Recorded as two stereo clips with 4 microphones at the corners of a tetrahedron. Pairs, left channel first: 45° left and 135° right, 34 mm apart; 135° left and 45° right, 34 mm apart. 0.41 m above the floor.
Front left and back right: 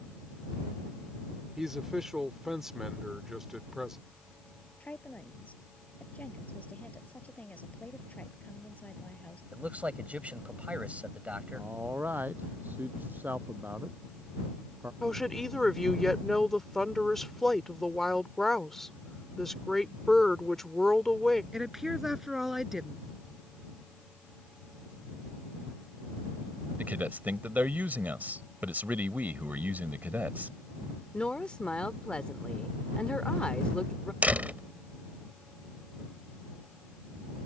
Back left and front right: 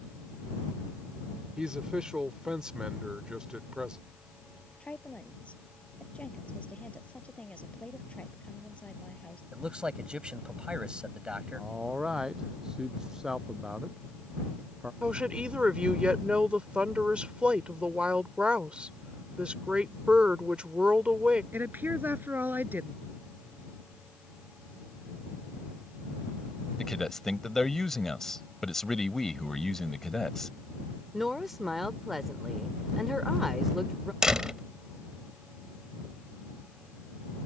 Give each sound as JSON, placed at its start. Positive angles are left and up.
{"t": 1.6, "sound": "a man speaking", "azimuth_deg": -75}
{"t": 4.8, "sound": "a woman speaking", "azimuth_deg": 85}
{"t": 9.5, "sound": "a man speaking", "azimuth_deg": -100}
{"t": 11.5, "sound": "a man speaking", "azimuth_deg": -115}
{"t": 15.0, "sound": "a woman speaking", "azimuth_deg": -30}
{"t": 21.5, "sound": "a woman speaking", "azimuth_deg": -55}
{"t": 26.8, "sound": "a man speaking", "azimuth_deg": -145}
{"t": 31.1, "sound": "a woman speaking", "azimuth_deg": 35}
{"t": 34.2, "sound": "a door slam", "azimuth_deg": -110}